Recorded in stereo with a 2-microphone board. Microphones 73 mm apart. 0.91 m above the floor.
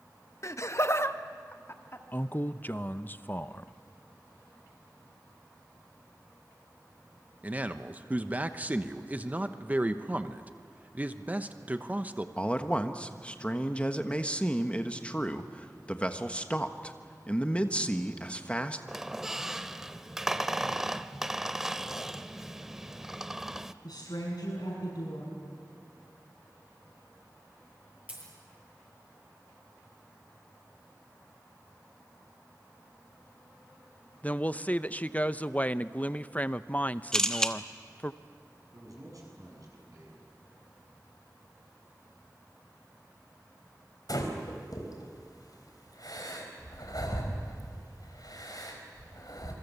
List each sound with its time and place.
0.4 s laughter: 50° left (ahead or behind), 0.9 m; by 2.0 s 40° left (ahead or behind), 2 m
2.1 s a man speaking: 30° left (ahead or behind), 0.6 m
7.4 s a man speaking: 25° right (ahead or behind), 1.0 m
12.4 s a man speaking: 15° left (ahead or behind), 1.3 m
18.9 s a squeak: 5° right (ahead or behind), 0.6 m
23.8 s a woman speaking: 80° left, 8.5 m
28.1 s a dropped coin: 20° right (ahead or behind), 8 m
34.2 s a woman speaking: 25° left (ahead or behind), 0.5 m
37.1 s a camera shutter: 10° left (ahead or behind), 1.0 m
38.7 s a man speaking: 60° right (ahead or behind), 8 m
44.1 s breathing: 70° left (ahead or behind), 3.5 m